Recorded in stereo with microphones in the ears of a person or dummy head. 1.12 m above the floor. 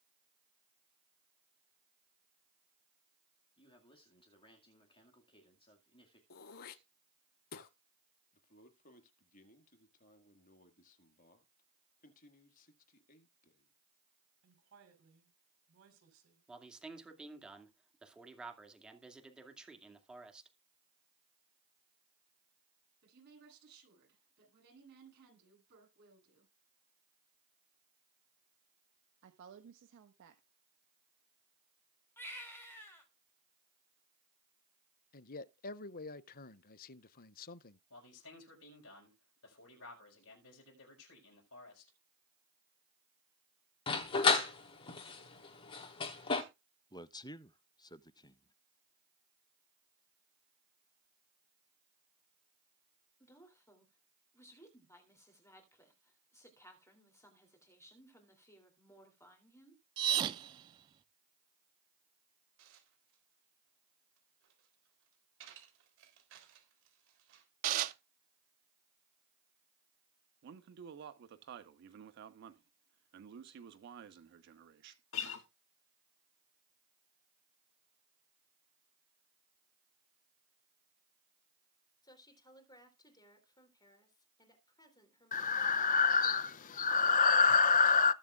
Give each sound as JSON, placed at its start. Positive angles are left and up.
{"t": 3.6, "sound": "a man speaking", "side_deg": 30, "distance_m": 2.0}
{"t": 6.3, "sound": "throat clearing", "side_deg": 50, "distance_m": 0.8}
{"t": 8.3, "sound": "a man speaking", "side_deg": 45, "distance_m": 1.8}
{"t": 14.4, "sound": "a woman speaking", "side_deg": -70, "distance_m": 4.5}
{"t": 16.5, "sound": "a man speaking", "side_deg": -5, "distance_m": 2.0}
{"t": 23.0, "sound": "a woman speaking", "side_deg": -60, "distance_m": 9.5}
{"t": 29.2, "sound": "a woman speaking", "side_deg": -70, "distance_m": 1.2}
{"t": 32.2, "sound": "a baby crying", "side_deg": 15, "distance_m": 2.5}
{"t": 35.1, "sound": "a man speaking", "side_deg": 45, "distance_m": 0.5}
{"t": 37.9, "sound": "a man speaking", "side_deg": 85, "distance_m": 5.0}
{"t": 43.9, "sound": "a dog barking", "side_deg": 25, "distance_m": 0.8}
{"t": 46.9, "sound": "a man speaking", "side_deg": 15, "distance_m": 0.5}
{"t": 53.2, "sound": "a woman speaking", "side_deg": 15, "distance_m": 3.0}
{"t": 60.0, "sound": "a thud", "side_deg": -25, "distance_m": 0.7}
{"t": 62.6, "sound": "dishes clattering", "side_deg": -75, "distance_m": 3.5}
{"t": 67.6, "sound": "dishes clattering", "side_deg": -45, "distance_m": 0.9}
{"t": 70.4, "sound": "a man speaking", "side_deg": -55, "distance_m": 1.5}
{"t": 75.1, "sound": "a guitar", "side_deg": 60, "distance_m": 1.5}
{"t": 82.0, "sound": "a woman speaking", "side_deg": 20, "distance_m": 3.0}
{"t": 85.3, "sound": "breathing", "side_deg": 40, "distance_m": 0.5}